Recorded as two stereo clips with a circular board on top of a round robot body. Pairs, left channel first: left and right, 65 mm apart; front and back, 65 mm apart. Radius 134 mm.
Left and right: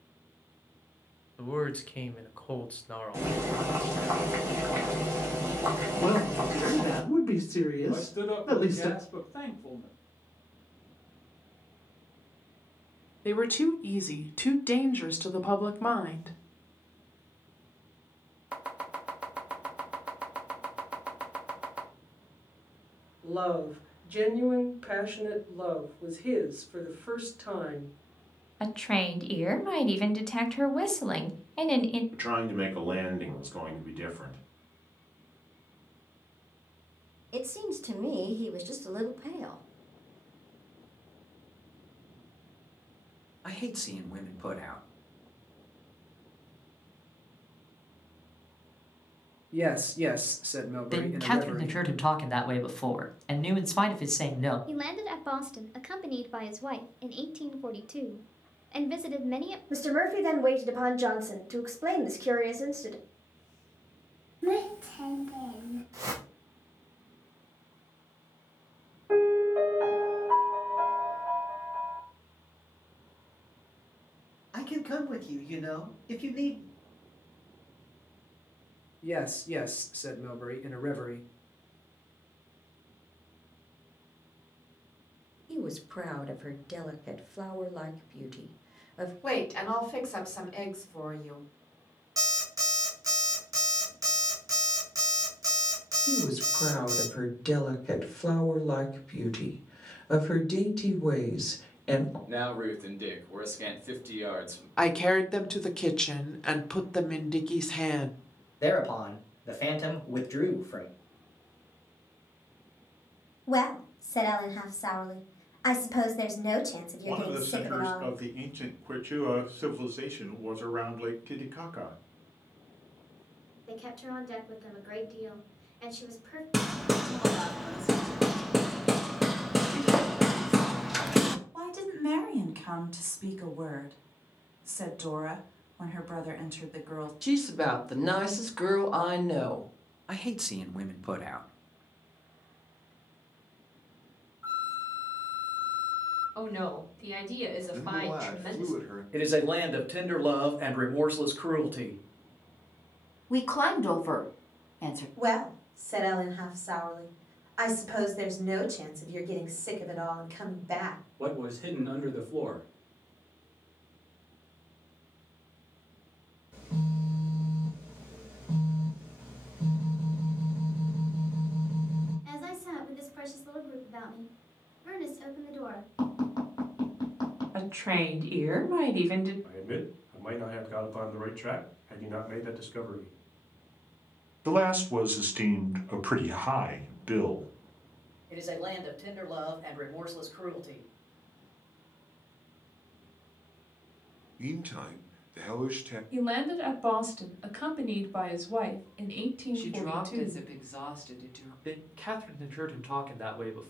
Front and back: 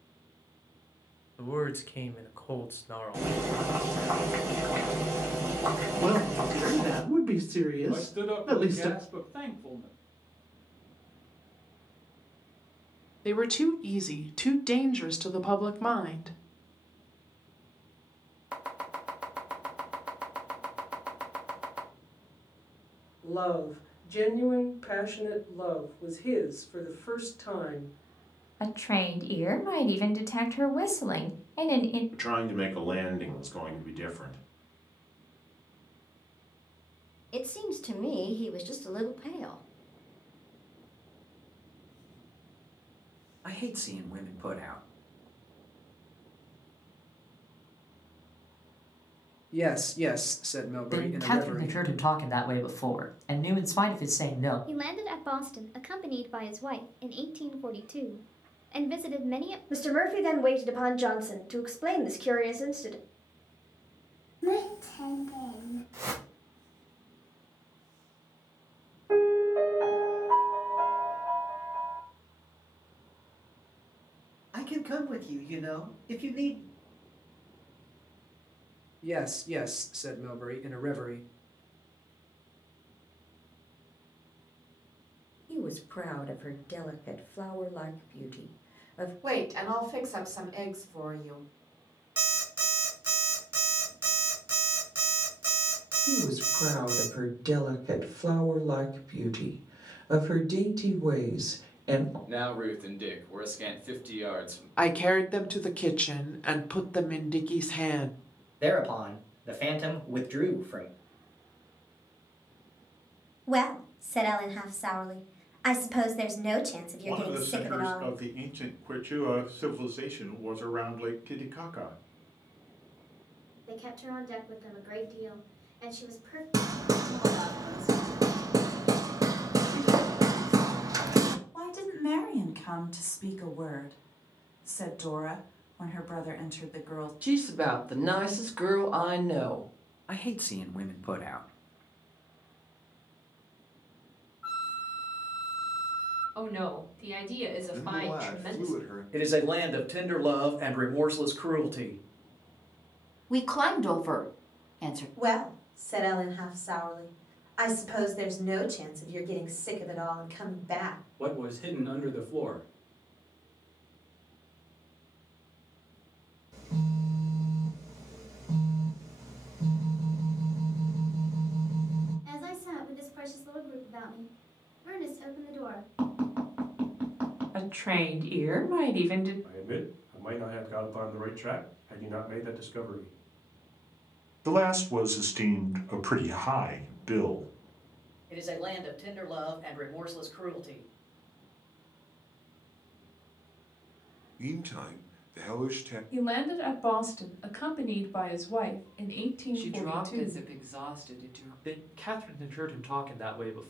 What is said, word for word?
The words came in a cold snarl. Well, that would be serious. I stood up with a gasp of thankfulness. They were too easy, too dangerous to the public mind. Love, genuine, passionate love, was his for the first time. A trained ear might even detect her whistling, and an in- Trying to make a landing was going to be different. It seems to me he was just a little pale. I hate seeing women put out. Yes, yes, said Melbury in a Captain had heard him talking that way before, and knew in spite of his saying no. He landed at Boston, accompanied by his wife, in eighteen forty-two, and visited many... Mister Murphy then waited upon Johnson to explain this curious incident. Pretending. I can come with you, you know, if you need... Yes, yes, said Melbury in a reverie. He was proud of her delicate, flower-like beauty. Of Wait, and I'll fix up some eggs for you. He was proud of her delicate, flower-like beauty, of her dainty ways, and... Now Ruth and Dick were a scant fifty yards from... I carried them to the kitchen and put them in Dickie's hand. Thereupon, the Phantom withdrew from... Well, said Ellen half sourly, I suppose there's no chance of your getting sick at all. One of the centers of the ancient Quichua civilization was around Lake Titicaca. They kept her on deck with them a great deal, and she was perfect. Why didn't Marion come to speak a word? Said Dora, when her brother entered the girls. She's about the nicest girl I know. I hate seeing women put out. Oh no, the idea is a fine, tremendous... It is a land of tender love and remorseless cruelty. We climbed over, answered. Well, said Ellen half sourly, I suppose there's no chance of your getting sick of it all and coming back. What was hidden under the floor? As I sat with this precious little group about me, Ernest opened the door. A trained ear might even... De- I admit, I might not have got upon the right track had you not made that discovery. The last was esteemed a pretty high bill. It is a land of tender love and remorseless cruelty. Meantime, the hellish temp... He landed at Boston, accompanied by his wife, in eighteen forty-two. She dropped as if exhausted into her... Then Catherine had heard him talking that way before.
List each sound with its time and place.
1.4 s a man speaking: 30° left, 0.8 m
3.1 s boiling: 135° right, 1.4 m
6.0 s a woman speaking: 125° left, 1.4 m
7.9 s a man speaking: 115° left, 1.0 m
13.2 s a woman speaking: 65° left, 0.8 m
18.5 s chopping: 135° right, 1.1 m
23.2 s a woman speaking: 30° right, 1.3 m
28.6 s a woman speaking: 10° left, 0.9 m
32.1 s a man speaking: 100° right, 1.4 m
37.3 s a woman speaking: 65° right, 0.9 m
43.4 s a man speaking: 170° left, 1.3 m
49.5 s a man speaking: 75° right, 0.8 m
50.9 s a man speaking: 10° left, 0.9 m
54.7 s a woman speaking: 145° right, 0.7 m
59.7 s a woman speaking: 105° right, 1.0 m
64.4 s a child speaking: 35° right, 0.9 m
65.9 s a whoosh: 130° right, 0.5 m
69.1 s a piano: 150° right, 1.7 m
74.5 s a man speaking: 150° left, 1.1 m
79.0 s a man speaking: 105° left, 1.1 m
85.5 s a woman speaking: 15° right, 1.0 m
89.2 s a woman speaking: 165° left, 1.8 m
92.2 s an alarm clock: 120° right, 2.5 m
96.1 s a woman speaking: 175° left, 1.8 m
102.3 s a man speaking: 125° right, 1.5 m
104.8 s a woman speaking: 25° left, 0.8 m
108.6 s a man speaking: 120° left, 1.5 m
113.5 s a woman speaking: 90° left, 1.1 m
117.0 s a man speaking: 135° right, 1.2 m
123.7 s a woman speaking: straight behind, 2.5 m
126.5 s hammering: straight behind, 0.5 m
131.5 s a woman speaking: 45° right, 1.4 m
137.2 s a woman speaking: 165° right, 1.1 m
140.1 s a man speaking: 15° right, 0.7 m
144.4 s a flute: 115° right, 1.8 m
146.3 s a woman speaking: 120° right, 2.5 m
147.7 s a man speaking: 40° right, 0.8 m
149.1 s a man speaking: 145° right, 1.2 m
153.3 s a woman speaking: 75° left, 1.4 m
155.2 s a woman speaking: 135° right, 2.5 m
161.2 s a man speaking: 120° right, 1.9 m
166.5 s a phone buzzing: 160° right, 1.7 m
172.2 s a woman speaking: straight behind, 2.5 m
176.0 s tapping: 115° left, 1.1 m
177.5 s a woman speaking: 130° right, 1.3 m
179.4 s a man speaking: 175° left, 2.5 m
184.4 s a man speaking: 150° right, 1.0 m
188.3 s a man speaking: 110° right, 1.8 m
194.4 s a man speaking: 145° right, 0.8 m
196.1 s a woman speaking: 40° right, 1.4 m
199.5 s a woman speaking: 135° left, 1.4 m
201.7 s a man speaking: 135° right, 1.4 m